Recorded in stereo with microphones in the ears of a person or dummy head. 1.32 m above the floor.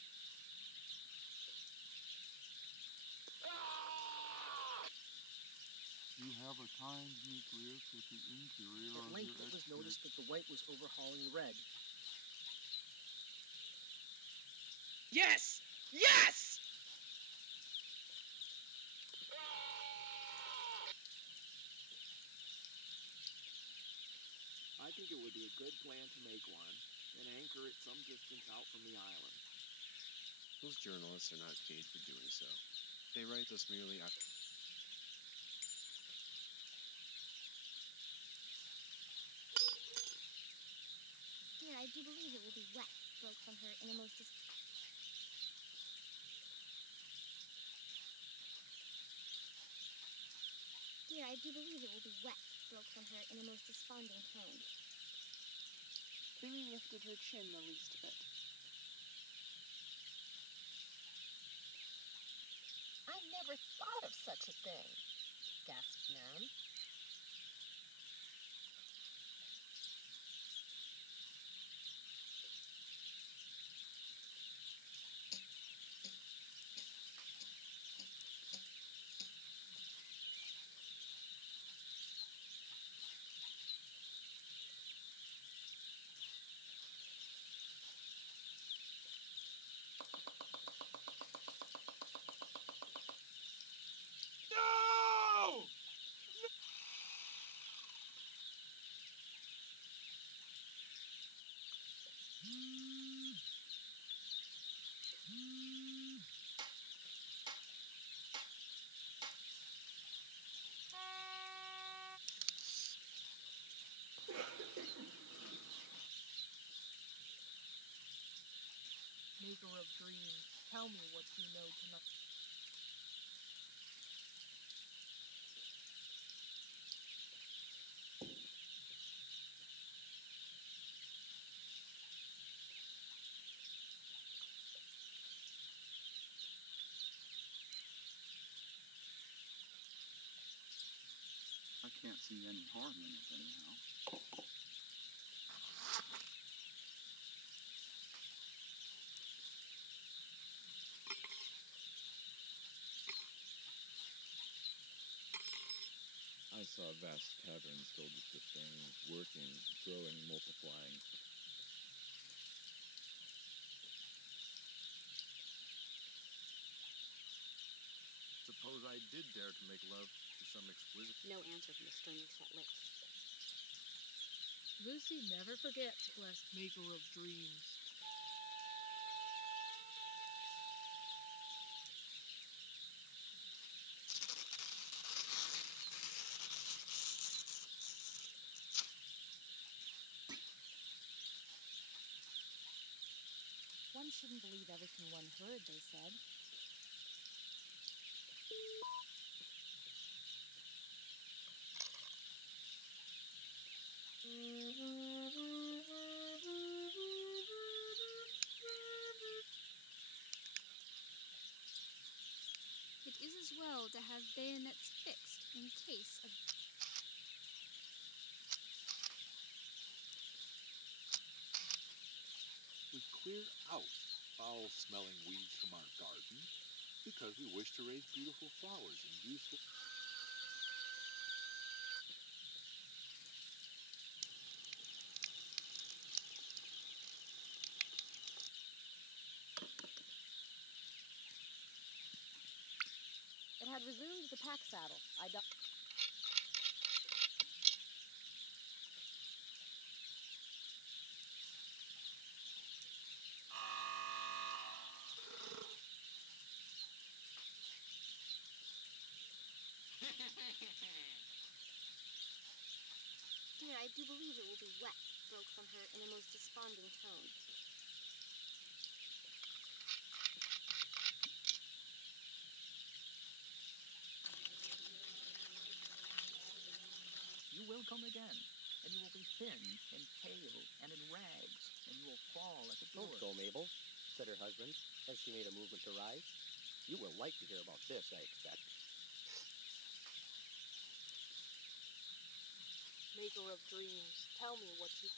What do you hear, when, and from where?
3.3 s a scream: 60° right (ahead or behind)
6.2 s a man speaking: 5° right (ahead or behind)
8.9 s a man speaking: 65° right (ahead or behind)
15.1 s a shout: 40° right (ahead or behind)
19.1 s a scream: 80° right
24.8 s a man speaking: 60° right (ahead or behind)
30.6 s a man speaking: 50° left (ahead or behind)
34.2 s a bicycle bell: 25° left (ahead or behind)
39.5 s breaking glass: 60° right (ahead or behind)
41.6 s a woman speaking: 65° right (ahead or behind)
51.1 s a woman speaking: 55° right (ahead or behind)
56.4 s a woman speaking: 30° right (ahead or behind)
63.1 s a woman speaking: 25° right (ahead or behind)
75.3 s a dropped coin: 10° left (ahead or behind)
79.9 s a bird: 30° right (ahead or behind)
90.0 s chopping: 75° right (ahead or behind)
94.5 s a scream: 20° right (ahead or behind)
96.6 s sawing: centre (ahead or behind)
102.4 s a phone buzzing: 75° right (ahead or behind)
106.6 s a clap: 35° right (ahead or behind)
110.9 s a trumpet: 15° right (ahead or behind)
112.3 s tape being pulled: 80° right
114.2 s a cough: 75° right (ahead or behind)
119.4 s a woman speaking: 80° right
128.2 s a thud: 40° right (ahead or behind)
141.8 s a man speaking: 75° right (ahead or behind)
144.1 s a crack: 20° right (ahead or behind)
145.5 s a zipper: 60° right (ahead or behind)
151.1 s cutlery clinking: 20° right (ahead or behind)
156.5 s a man speaking: 50° right (ahead or behind)
168.4 s a man speaking: 80° right
171.2 s a woman speaking: 55° right (ahead or behind)
174.8 s a woman speaking: 40° left (ahead or behind)
176.5 s a woman speaking: 30° left (ahead or behind)
178.0 s a flute: 30° right (ahead or behind)
184.1 s tearing paper: 75° left (ahead or behind)
190.3 s a clunk: 15° right (ahead or behind)
193.9 s a woman speaking: 35° right (ahead or behind)
198.5 s an alarm: 45° left (ahead or behind)
201.5 s chewing: 25° right (ahead or behind)
204.2 s a flute: 15° left (ahead or behind)
208.4 s a crack: 75° right (ahead or behind)
213.1 s a woman speaking: 60° left (ahead or behind)
216.5 s a camera shutter: 50° right (ahead or behind)
222.9 s a man speaking: 45° right (ahead or behind)
229.7 s a violin: 65° right (ahead or behind)
234.2 s dripping: 75° right (ahead or behind)
239.6 s a crack: 70° right (ahead or behind)
243.6 s a woman speaking: 20° left (ahead or behind)
245.5 s breathing: 50° right (ahead or behind)
253.5 s a car horn: 70° right (ahead or behind)
255.2 s breathing: 60° right (ahead or behind)
259.9 s laughter: 60° left (ahead or behind)
263.6 s a woman speaking: 75° right (ahead or behind)
269.4 s breathing: 75° right (ahead or behind)
274.2 s keys jangling: 5° left (ahead or behind)
277.5 s a man speaking: 50° right (ahead or behind)
283.0 s a man speaking: 30° right (ahead or behind)
289.2 s tearing paper: 30° right (ahead or behind)
293.1 s a woman speaking: 20° left (ahead or behind)